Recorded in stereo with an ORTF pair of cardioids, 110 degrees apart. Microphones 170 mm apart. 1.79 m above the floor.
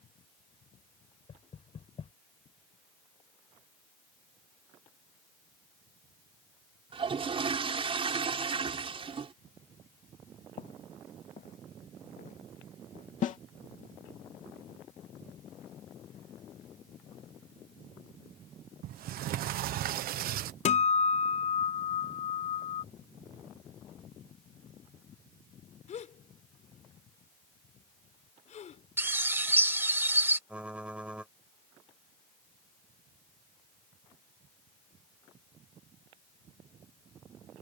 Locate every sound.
1.3 s knocking: 35° left
6.9 s a toilet flushing: 35° right
10.6 s footsteps: 50° left
13.2 s a snare drum: 55° left
18.8 s a sliding door: 65° right
20.6 s a guitar: 45° left
25.9 s a gasp: 45° left
29.0 s a bird: 10° right
30.5 s typing on a keyboard: 5° right